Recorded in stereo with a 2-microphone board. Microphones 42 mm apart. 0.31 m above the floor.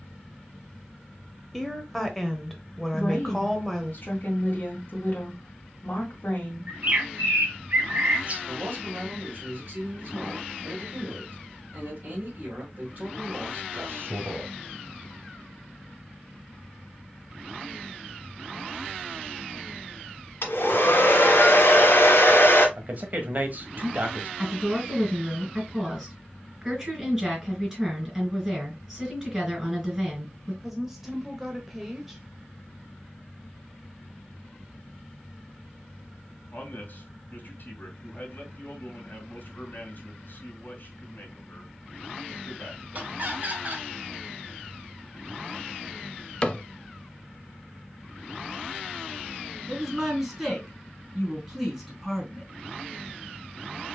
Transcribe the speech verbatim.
Here I end what I Vrain, may call my... struck in Lydia the widow. Mark Vrain. The loss of the Revolution is exceedingly small, and it accumulates, and at any era the total loss lasts forever. On consecutive nights, two doctors... At the door of the living room, I paused. Gertrude and Jack had returned and were there, sitting together on a divan. With... Has Miss Temple got a page? On this, Mister Tebrick, who had let the old woman have most of her management to see what she could make of her, took her back to bed. It was my mistake. You will please to pardon it.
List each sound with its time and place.
1.5 s a woman speaking: 5° left (ahead or behind), 0.9 m
2.9 s a woman speaking: 50° left (ahead or behind), 1.9 m
6.7 s a bird: 35° right (ahead or behind), 0.9 m
8.5 s a man speaking: 50° right (ahead or behind), 2.5 m
13.7 s a man speaking: 60° right (ahead or behind), 1.8 m
20.4 s a hair dryer: 70° left (ahead or behind), 1.5 m
22.8 s a man speaking: 45° right (ahead or behind), 1.2 m
24.4 s a woman speaking: 15° right (ahead or behind), 3 m
30.6 s a woman speaking: 5° right (ahead or behind), 0.9 m
36.5 s a man speaking: 55° left (ahead or behind), 2 m
42.9 s laughter: 45° right (ahead or behind), 1.2 m
46.4 s a cupboard door: 30° left (ahead or behind), 0.6 m
49.7 s a woman speaking: 10° right (ahead or behind), 3 m